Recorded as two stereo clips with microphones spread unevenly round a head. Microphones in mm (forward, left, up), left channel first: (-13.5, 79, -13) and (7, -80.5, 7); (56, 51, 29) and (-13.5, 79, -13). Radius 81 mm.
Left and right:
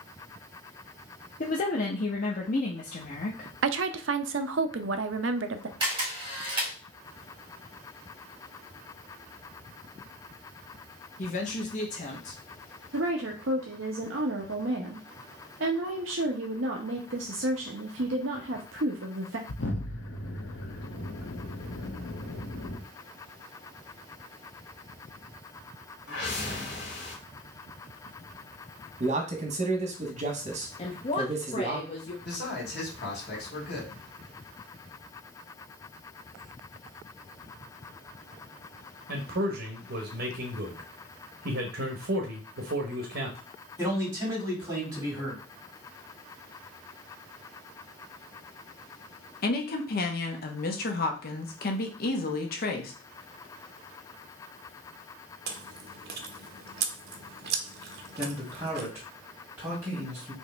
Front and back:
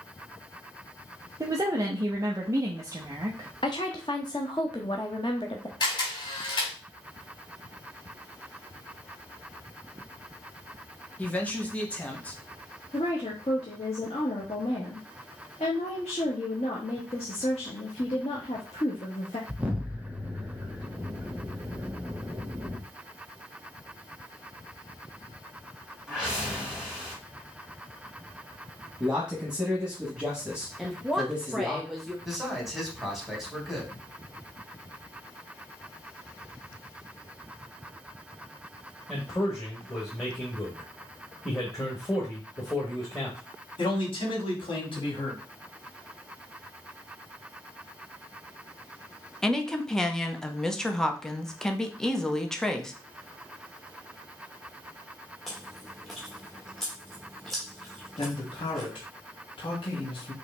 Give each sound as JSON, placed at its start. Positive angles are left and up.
{"t": 1.4, "sound": "a woman speaking", "azimuth_deg": 130, "distance_m": 0.7}
{"t": 3.6, "sound": "a woman speaking", "azimuth_deg": -90, "distance_m": 0.5}
{"t": 5.8, "sound": "a camera shutter", "azimuth_deg": -20, "distance_m": 2.5}
{"t": 11.2, "sound": "a man speaking", "azimuth_deg": 65, "distance_m": 1.3}
{"t": 12.9, "sound": "a woman speaking", "azimuth_deg": -70, "distance_m": 0.7}
{"t": 19.5, "sound": "an explosion", "azimuth_deg": 90, "distance_m": 1.4}
{"t": 26.1, "sound": "a whoosh", "azimuth_deg": 85, "distance_m": 2.5}
{"t": 29.0, "sound": "a man speaking", "azimuth_deg": -130, "distance_m": 0.9}
{"t": 30.8, "sound": "a woman speaking", "azimuth_deg": 110, "distance_m": 0.8}
{"t": 32.2, "sound": "a man speaking", "azimuth_deg": 80, "distance_m": 2.5}
{"t": 39.1, "sound": "a man speaking", "azimuth_deg": -95, "distance_m": 1.0}
{"t": 43.8, "sound": "a man speaking", "azimuth_deg": -15, "distance_m": 2.5}
{"t": 49.4, "sound": "a woman speaking", "azimuth_deg": 75, "distance_m": 1.0}
{"t": 55.5, "sound": "chewing", "azimuth_deg": -100, "distance_m": 0.7}
{"t": 58.2, "sound": "a man speaking", "azimuth_deg": -5, "distance_m": 2.0}